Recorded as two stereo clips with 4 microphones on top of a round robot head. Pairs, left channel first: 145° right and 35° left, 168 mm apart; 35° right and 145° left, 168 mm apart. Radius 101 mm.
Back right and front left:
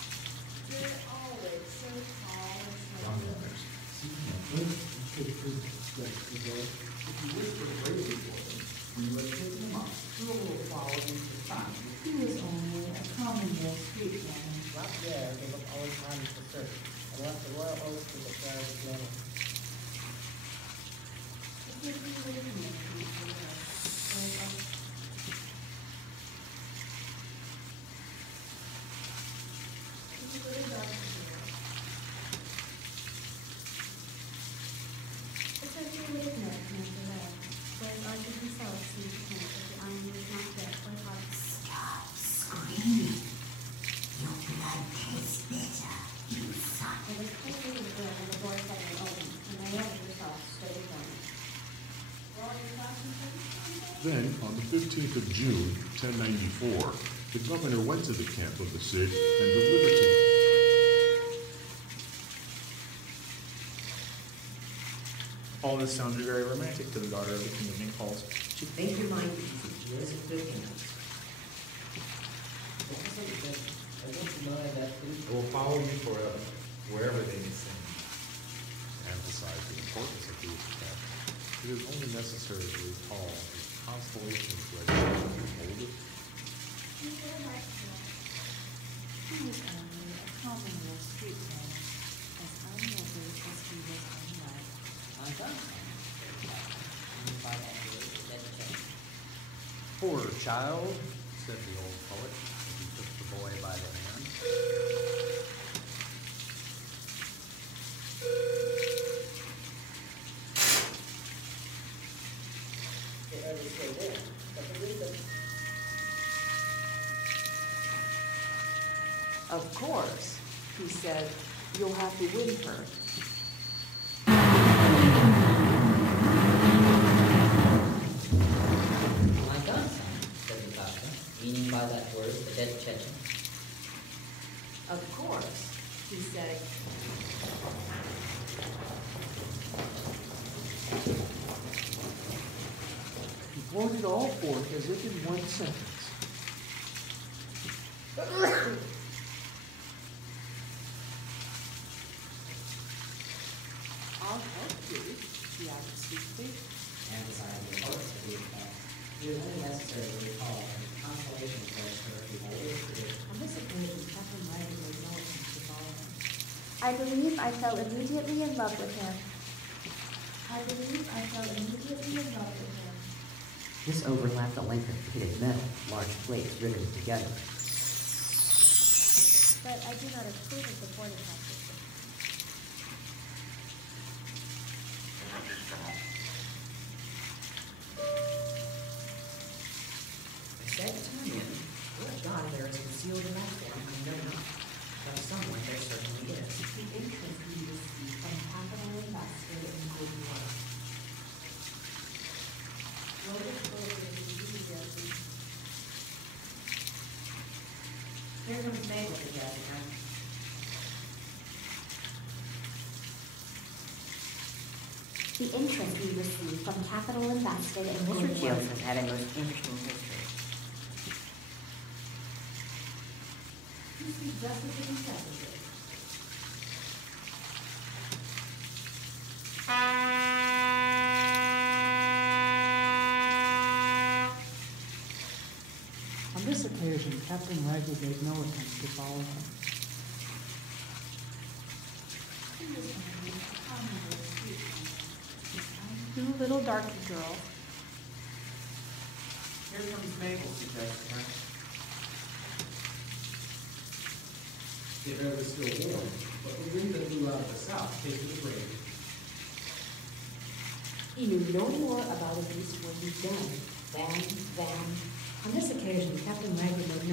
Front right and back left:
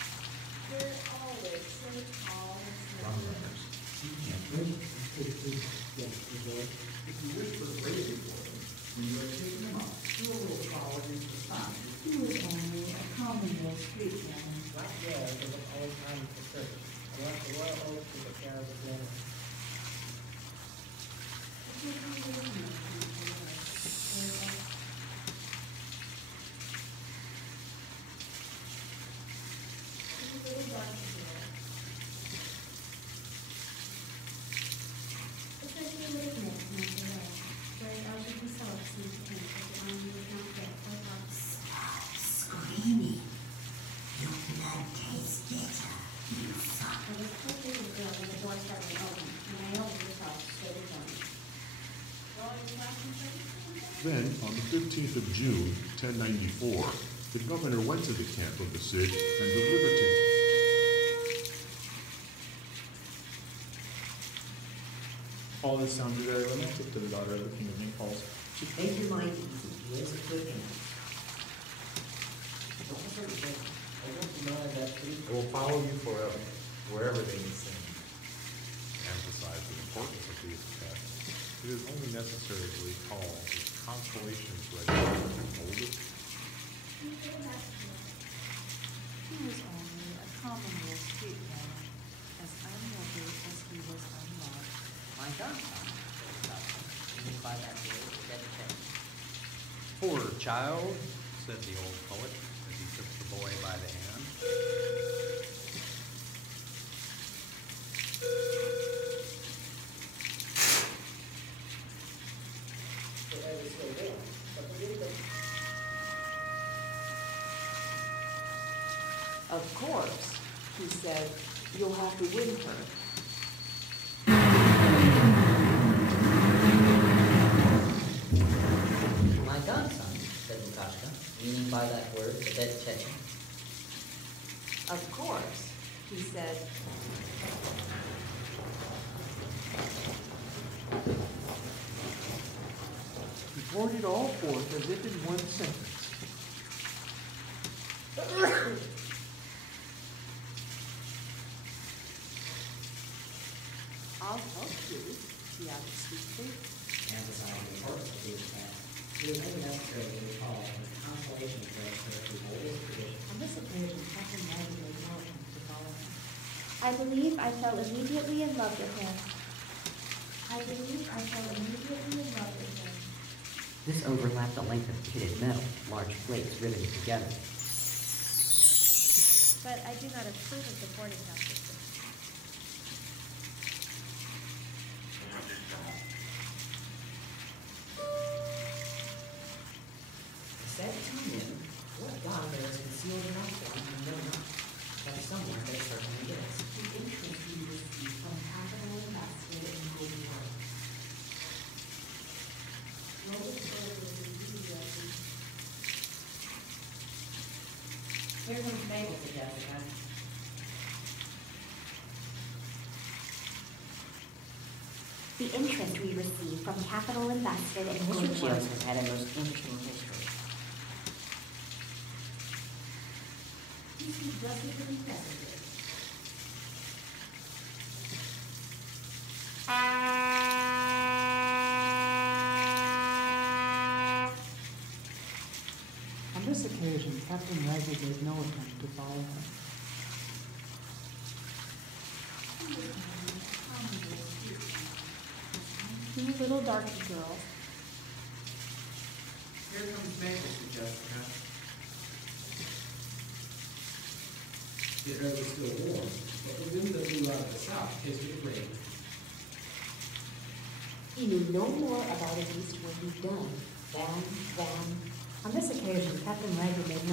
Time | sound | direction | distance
0.7 | a woman speaking | 15° right | 4.5 m
3.0 | a man speaking | 175° left | 1.8 m
4.5 | a man speaking | 35° right | 4 m
7.1 | a man speaking | 40° right | 3.5 m
12.0 | a woman speaking | 35° right | 4 m
14.7 | a man speaking | 100° left | 2 m
21.7 | a woman speaking | 15° right | 4 m
23.5 | a hiss | 170° right | 1.7 m
30.2 | a woman speaking | 5° left | 3 m
35.6 | a woman speaking | 70° right | 1.9 m
41.3 | whispering | 45° right | 5 m
47.0 | a woman speaking | 65° right | 2.5 m
52.3 | a woman speaking | 75° right | 2.5 m
54.0 | a man speaking | straight ahead | 0.9 m
59.1 | a violin | 80° left | 1.2 m
65.6 | a man speaking | 55° right | 0.8 m
68.8 | a woman speaking | 10° left | 2 m
72.9 | a man speaking | 175° right | 1.9 m
75.3 | a man speaking | 35° left | 2.0 m
79.0 | a man speaking | 30° left | 0.8 m
84.9 | dishes clattering | 55° left | 1.6 m
87.0 | a woman speaking | 40° right | 5 m
89.3 | a woman speaking | 45° left | 1.0 m
95.1 | a man speaking | 140° right | 1.4 m
100.0 | a man speaking | 145° right | 0.7 m
104.4 | a phone ringing | 10° right | 3 m
110.5 | tearing paper | 15° right | 2.5 m
113.3 | a man speaking | 100° left | 2 m
115.3 | a flute | 50° left | 1.0 m
119.5 | a woman speaking | 80° right | 1.0 m
123.0 | an alarm clock | 50° right | 2 m
124.3 | a drill | 55° right | 2.5 m
129.4 | a man speaking | 100° right | 2 m
134.9 | a woman speaking | 50° left | 1.4 m
136.8 | footsteps | 85° right | 1.6 m
143.6 | a woman speaking | 70° left | 0.8 m
148.2 | a sneeze | 85° left | 1.1 m
154.2 | a woman speaking | 30° left | 1.0 m
157.0 | a man speaking | 45° right | 3.5 m
163.3 | a woman speaking | 85° right | 1.7 m
166.8 | a woman speaking | 155° left | 0.9 m
170.5 | a woman speaking | 25° right | 4.5 m
173.9 | a man speaking | 80° left | 1.1 m
177.6 | a chime | 45° right | 0.6 m
179.6 | a woman speaking | 135° right | 0.7 m
185.2 | a man speaking | 55° right | 1.6 m
188.0 | a guitar | 35° right | 4.5 m
190.6 | a man speaking | 5° left | 1.4 m
196.8 | a woman speaking | 35° right | 4 m
203.2 | a woman speaking | 10° right | 3.5 m
208.5 | a woman speaking | 10° left | 2.5 m
215.4 | a woman speaking | 105° right | 1.4 m
218.1 | a man speaking | 150° left | 0.9 m
224.0 | a woman speaking | 30° right | 3 m
229.7 | a trumpet | 60° left | 1.4 m
236.3 | a woman speaking | 95° left | 1.0 m
242.6 | a woman speaking | 40° right | 4 m
246.2 | a woman speaking | 135° left | 0.9 m
249.7 | a woman speaking | 50° right | 4 m
255.0 | a man speaking | 40° right | 4.5 m
261.2 | a woman speaking | 90° right | 1.5 m
265.4 | a woman speaking | 110° right | 1.4 m